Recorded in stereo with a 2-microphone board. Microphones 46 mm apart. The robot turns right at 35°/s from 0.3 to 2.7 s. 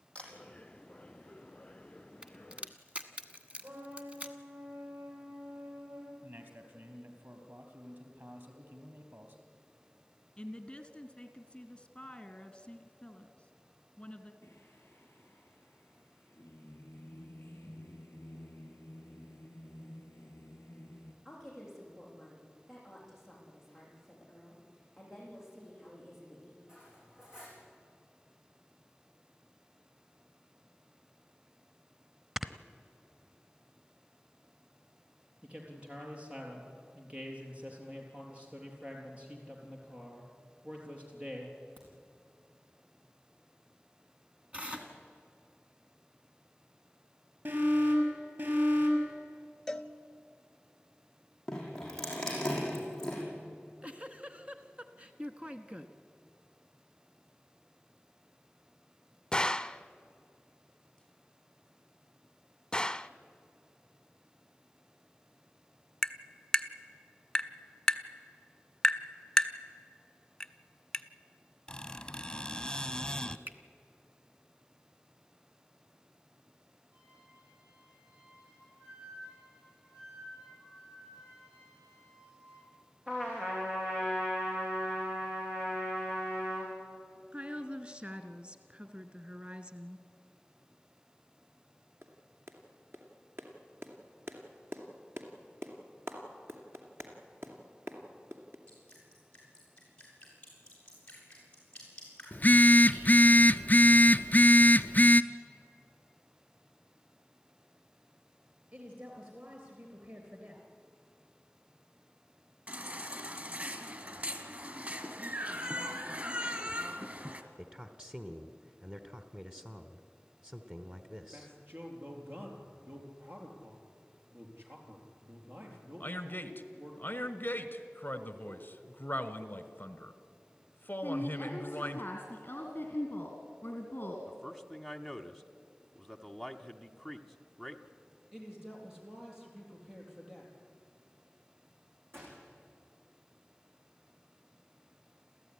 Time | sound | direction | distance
0.1 | a camera shutter | 30° left (ahead or behind) | 4 m
2.2 | a crack | 20° right (ahead or behind) | 1.2 m
3.6 | a trumpet | 75° right (ahead or behind) | 5.5 m
6.2 | a man speaking | 60° right (ahead or behind) | 3.5 m
10.4 | a woman speaking | 20° left (ahead or behind) | 1.4 m
14.4 | singing | 65° left (ahead or behind) | 4.5 m
21.2 | a woman speaking | 5° right (ahead or behind) | 9 m
26.7 | cutlery clinking | 15° right (ahead or behind) | 6.5 m
32.4 | snoring | 10° right (ahead or behind) | 0.9 m
35.4 | a man speaking | 25° right (ahead or behind) | 4 m
41.8 | a crack | 50° right (ahead or behind) | 4.5 m
44.5 | tearing paper | 25° right (ahead or behind) | 2 m
47.5 | an alarm | 60° right (ahead or behind) | 5 m
49.7 | a cowbell | 10° left (ahead or behind) | 0.9 m
51.5 | dripping | 15° left (ahead or behind) | 6.5 m
53.5 | a giggle | 30° right (ahead or behind) | 1.2 m
59.3 | a gunshot | 15° left (ahead or behind) | 0.5 m
66.0 | tapping | 15° left (ahead or behind) | 0.7 m
71.7 | a squeak | 15° left (ahead or behind) | 0.9 m
73.5 | a finger snap | 45° right (ahead or behind) | 1.2 m
76.9 | a flute | 60° right (ahead or behind) | 8.5 m
83.1 | a trumpet | 20° right (ahead or behind) | 6.5 m
87.3 | a woman speaking | 30° right (ahead or behind) | 1.8 m
92.0 | a clap | 65° right (ahead or behind) | 2.5 m
98.7 | dripping | 25° left (ahead or behind) | 8.5 m
102.3 | a phone buzzing | 40° left (ahead or behind) | 0.6 m
108.7 | a woman speaking | 60° right (ahead or behind) | 3 m
112.7 | a baby crying | 40° right (ahead or behind) | 1.7 m
117.6 | a man speaking | 30° right (ahead or behind) | 1.1 m
121.3 | a man speaking | 55° right (ahead or behind) | 4 m
126.0 | a man speaking | 45° left (ahead or behind) | 1.5 m
131.0 | a woman speaking | 50° left (ahead or behind) | 2.5 m
134.3 | a man speaking | centre (ahead or behind) | 1.0 m
138.3 | a woman speaking | 10° right (ahead or behind) | 5 m
142.1 | a gunshot | 65° right (ahead or behind) | 9.5 m